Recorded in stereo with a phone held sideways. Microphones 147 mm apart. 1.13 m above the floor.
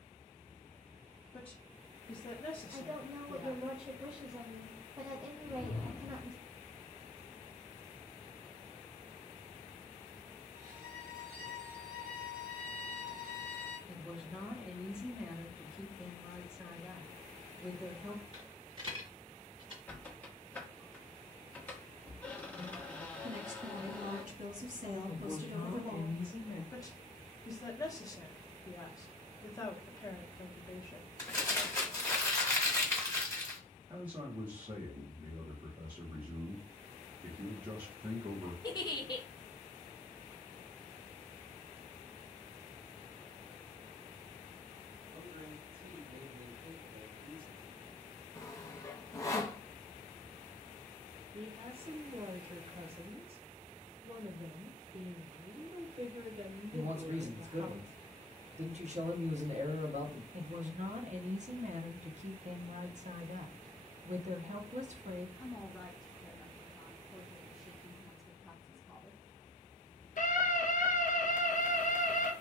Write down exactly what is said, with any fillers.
But is that necessary? I don't know what yeah. your lordship wishes of me, but at any rate, I cannot... It was not an easy matter to keep them right side up. With their help... The next morning, large bills of sale posted over the wall. But is that necessary? He asked, without apparent preoccupation. As I was saying, the other professor resumed, if you just think over... We have some larger cousins, one of them being a little bigger than... He wants reasons, good ones. Didn't you show him he was in error about them? It was not an easy matter to keep them right side up. With their helpless frail... I'm all right, declared Uncle John, cordially shaking hands with Patsy's father.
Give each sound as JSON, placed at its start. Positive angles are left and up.
{"t": 1.3, "sound": "a woman speaking", "side_deg": 35, "distance_m": 0.8}
{"t": 2.7, "sound": "a woman speaking", "side_deg": -25, "distance_m": 0.7}
{"t": 5.4, "sound": "a whoosh", "side_deg": 25, "distance_m": 1.3}
{"t": 10.6, "sound": "a violin", "side_deg": -70, "distance_m": 0.7}
{"t": 13.9, "sound": "a woman speaking", "side_deg": -5, "distance_m": 1.1}
{"t": 18.3, "sound": "a dropped coin", "side_deg": -35, "distance_m": 1.8}
{"t": 19.9, "sound": "a squeak", "side_deg": 10, "distance_m": 0.9}
{"t": 23.2, "sound": "a woman speaking", "side_deg": -65, "distance_m": 1.8}
{"t": 25.1, "sound": "a woman speaking", "side_deg": 50, "distance_m": 0.9}
{"t": 26.7, "sound": "a woman speaking", "side_deg": 25, "distance_m": 0.9}
{"t": 31.2, "sound": "crumpling", "side_deg": 20, "distance_m": 1.1}
{"t": 33.9, "sound": "a man speaking", "side_deg": -35, "distance_m": 0.9}
{"t": 38.6, "sound": "a giggle", "side_deg": 30, "distance_m": 0.5}
{"t": 45.1, "sound": "a man speaking", "side_deg": -70, "distance_m": 1.3}
{"t": 48.4, "sound": "sawing", "side_deg": 20, "distance_m": 0.6}
{"t": 51.3, "sound": "a woman speaking", "side_deg": -40, "distance_m": 0.9}
{"t": 56.7, "sound": "a man speaking", "side_deg": -50, "distance_m": 0.9}
{"t": 60.3, "sound": "a woman speaking", "side_deg": -55, "distance_m": 0.7}
{"t": 65.4, "sound": "a woman speaking", "side_deg": 0, "distance_m": 0.6}
{"t": 70.2, "sound": "a scream", "side_deg": 60, "distance_m": 0.9}